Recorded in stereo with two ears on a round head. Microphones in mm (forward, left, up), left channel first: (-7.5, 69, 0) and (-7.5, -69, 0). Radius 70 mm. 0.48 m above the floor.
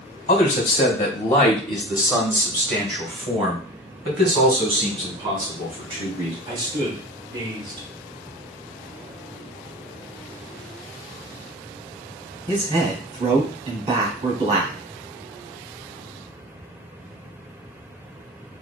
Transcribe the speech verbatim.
Others have said that light is the sun's substantial form, but this also seems impossible for two reasons. I stood, dazed. His head, throat, and back were black.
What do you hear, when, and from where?
0.3 s a man speaking: 35° left (ahead or behind), 1.3 m; by 6.3 s 40° right (ahead or behind), 3.5 m
6.5 s a man speaking: 30° right (ahead or behind), 1.4 m
12.5 s a man speaking: 45° right (ahead or behind), 3 m